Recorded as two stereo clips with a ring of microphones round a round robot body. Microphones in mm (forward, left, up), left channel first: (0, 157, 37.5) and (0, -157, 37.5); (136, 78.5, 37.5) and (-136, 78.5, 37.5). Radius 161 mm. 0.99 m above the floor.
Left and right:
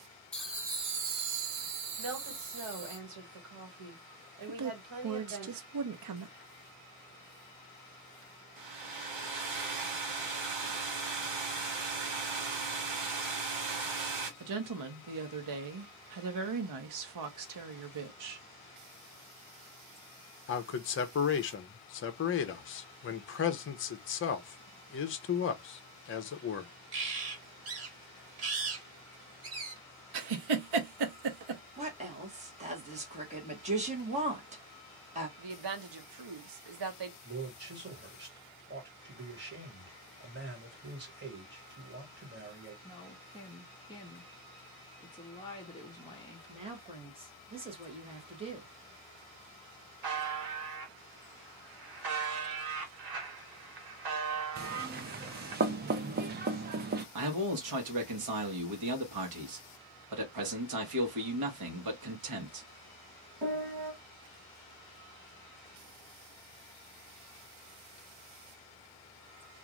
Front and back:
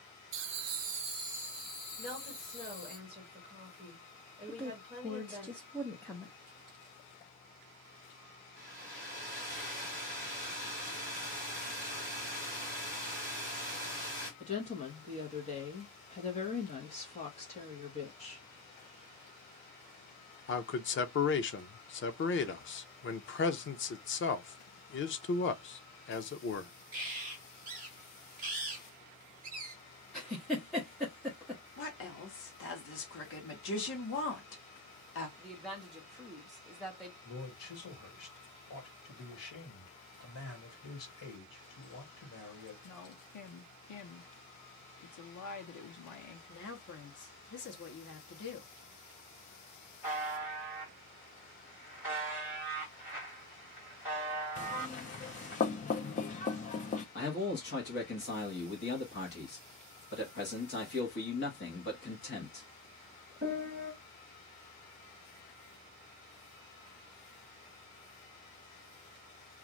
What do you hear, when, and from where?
0.3 s laughter: 175° left, 0.6 m; by 3.0 s 65° right, 1.2 m
2.0 s a woman speaking: 95° right, 1.4 m
4.5 s a woman speaking: 85° right, 0.6 m
8.6 s a hair dryer: 100° right, 1.6 m
14.4 s a woman speaking: 70° right, 0.9 m
20.5 s a man speaking: 40° left, 0.6 m
26.9 s a bird: 125° right, 1.0 m
30.1 s a giggle: 90° right, 0.6 m
31.8 s a woman speaking: 25° right, 1.2 m
35.4 s a woman speaking: 90° right, 0.8 m
37.2 s a man speaking: 35° right, 1.7 m
42.8 s a woman speaking: 10° left, 0.8 m
46.5 s a woman speaking: 25° right, 1.0 m
50.0 s a buzzer: 95° right, 1.3 m
54.6 s knocking: 50° right, 0.6 m
57.1 s a man speaking: 60° right, 1.1 m
63.4 s a piano: 100° right, 1.7 m